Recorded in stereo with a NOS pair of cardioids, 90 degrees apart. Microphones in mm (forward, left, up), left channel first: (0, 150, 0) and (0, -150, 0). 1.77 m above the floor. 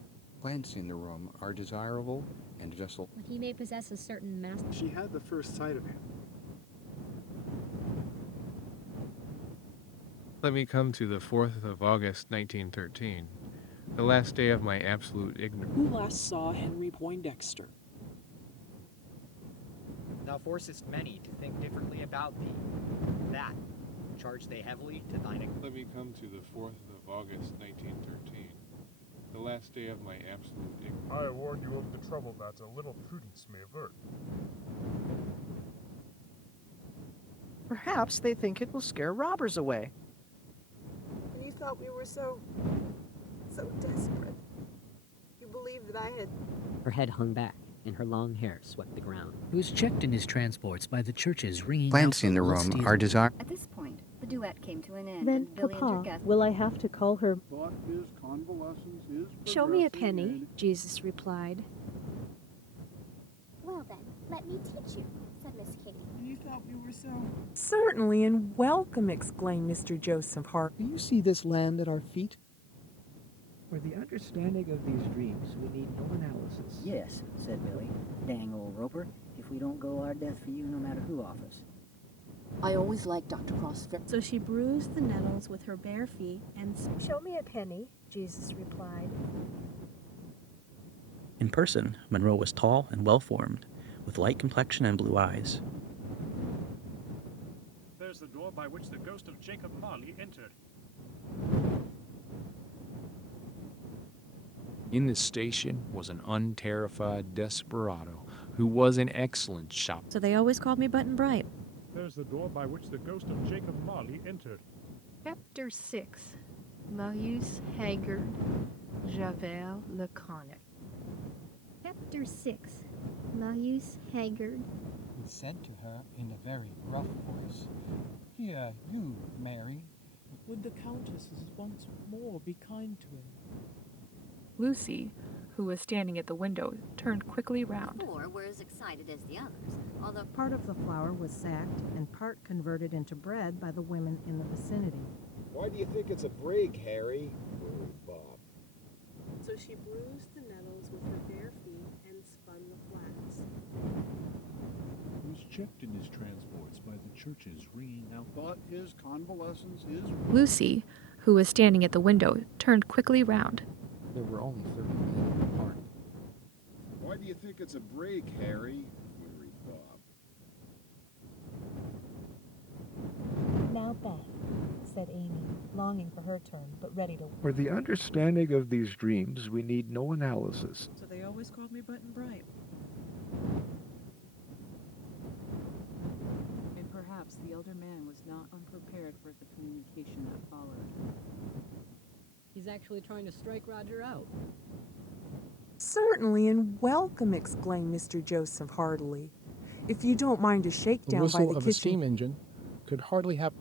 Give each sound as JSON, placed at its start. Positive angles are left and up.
{"t": 0.4, "sound": "a man speaking", "azimuth_deg": 20}
{"t": 3.2, "sound": "a woman speaking", "azimuth_deg": -35}
{"t": 4.7, "sound": "a man speaking", "azimuth_deg": 55}
{"t": 10.4, "sound": "a man speaking", "azimuth_deg": 45}
{"t": 15.8, "sound": "a woman speaking", "azimuth_deg": 20}
{"t": 20.2, "sound": "a man speaking", "azimuth_deg": 55}
{"t": 25.6, "sound": "a man speaking", "azimuth_deg": -25}
{"t": 31.1, "sound": "a man speaking", "azimuth_deg": 15}
{"t": 37.7, "sound": "a man speaking", "azimuth_deg": 5}
{"t": 41.3, "sound": "a woman speaking", "azimuth_deg": 10}
{"t": 46.9, "sound": "a man speaking", "azimuth_deg": 50}
{"t": 49.5, "sound": "a man speaking", "azimuth_deg": 35}
{"t": 51.9, "sound": "a man speaking", "azimuth_deg": 0}
{"t": 53.4, "sound": "a woman speaking", "azimuth_deg": -5}
{"t": 55.2, "sound": "a woman speaking", "azimuth_deg": 20}
{"t": 57.5, "sound": "a man speaking", "azimuth_deg": -40}
{"t": 59.5, "sound": "a woman speaking", "azimuth_deg": -60}
{"t": 63.6, "sound": "a woman speaking", "azimuth_deg": -10}
{"t": 66.2, "sound": "a woman speaking", "azimuth_deg": 30}
{"t": 67.6, "sound": "a woman speaking", "azimuth_deg": 5}
{"t": 70.8, "sound": "a man speaking", "azimuth_deg": 20}
{"t": 73.7, "sound": "a man speaking", "azimuth_deg": -70}
{"t": 76.8, "sound": "a man speaking", "azimuth_deg": 10}
{"t": 82.6, "sound": "a woman speaking", "azimuth_deg": -15}
{"t": 84.1, "sound": "a woman speaking", "azimuth_deg": -50}
{"t": 87.0, "sound": "a woman speaking", "azimuth_deg": 10}
{"t": 91.4, "sound": "a man speaking", "azimuth_deg": -40}
{"t": 98.0, "sound": "a man speaking", "azimuth_deg": -55}
{"t": 104.9, "sound": "a man speaking", "azimuth_deg": 0}
{"t": 110.1, "sound": "a woman speaking", "azimuth_deg": -45}
{"t": 111.9, "sound": "a man speaking", "azimuth_deg": -50}
{"t": 115.2, "sound": "a woman speaking", "azimuth_deg": -5}
{"t": 121.8, "sound": "a woman speaking", "azimuth_deg": -45}
{"t": 125.2, "sound": "a man speaking", "azimuth_deg": 20}
{"t": 130.5, "sound": "a woman speaking", "azimuth_deg": 25}
{"t": 134.6, "sound": "a woman speaking", "azimuth_deg": -5}
{"t": 137.8, "sound": "a woman speaking", "azimuth_deg": 55}
{"t": 140.3, "sound": "a woman speaking", "azimuth_deg": 50}
{"t": 145.5, "sound": "a man speaking", "azimuth_deg": 25}
{"t": 149.4, "sound": "a woman speaking", "azimuth_deg": 35}
{"t": 155.2, "sound": "a man speaking", "azimuth_deg": 25}
{"t": 158.3, "sound": "a man speaking", "azimuth_deg": 35}
{"t": 160.3, "sound": "a woman speaking", "azimuth_deg": -45}
{"t": 164.1, "sound": "a man speaking", "azimuth_deg": -15}
{"t": 167.0, "sound": "a man speaking", "azimuth_deg": 45}
{"t": 173.7, "sound": "a woman speaking", "azimuth_deg": 20}
{"t": 177.4, "sound": "a man speaking", "azimuth_deg": 5}
{"t": 181.0, "sound": "a woman speaking", "azimuth_deg": 40}
{"t": 186.8, "sound": "a woman speaking", "azimuth_deg": 55}
{"t": 192.6, "sound": "a man speaking", "azimuth_deg": -50}
{"t": 195.8, "sound": "a woman speaking", "azimuth_deg": 10}
{"t": 201.1, "sound": "a man speaking", "azimuth_deg": -20}